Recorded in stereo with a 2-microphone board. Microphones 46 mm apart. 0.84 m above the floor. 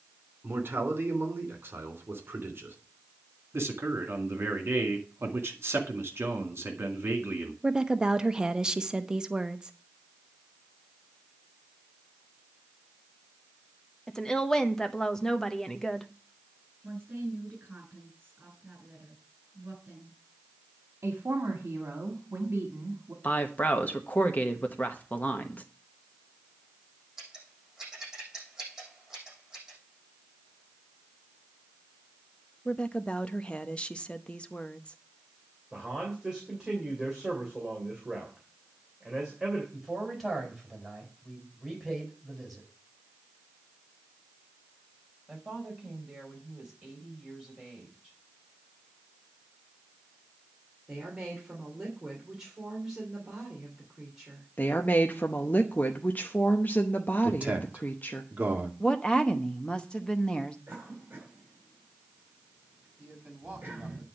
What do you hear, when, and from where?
0.4 s a man speaking: 55° right (ahead or behind), 3 m
3.5 s a man speaking: 60° right (ahead or behind), 2 m
7.6 s a woman speaking: 15° right (ahead or behind), 0.9 m
14.1 s a woman speaking: 15° left (ahead or behind), 0.9 m
16.8 s a woman speaking: 40° right (ahead or behind), 7.5 m
21.0 s a woman speaking: 60° right (ahead or behind), 2 m
23.2 s a woman speaking: 35° left (ahead or behind), 1.1 m
27.2 s scissors: 10° right (ahead or behind), 6.5 m
32.6 s a woman speaking: 25° left (ahead or behind), 0.7 m
35.7 s a man speaking: 15° right (ahead or behind), 2.5 m
39.7 s a man speaking: centre (ahead or behind), 5 m
45.3 s a woman speaking: 10° right (ahead or behind), 4.5 m
50.9 s a woman speaking: 10° right (ahead or behind), 3 m
54.6 s a woman speaking: 40° left (ahead or behind), 0.7 m
57.2 s a man speaking: 30° right (ahead or behind), 2.0 m
58.8 s a woman speaking: 20° left (ahead or behind), 0.8 m
60.7 s a cough: 35° right (ahead or behind), 5 m
63.0 s a man speaking: 30° right (ahead or behind), 5 m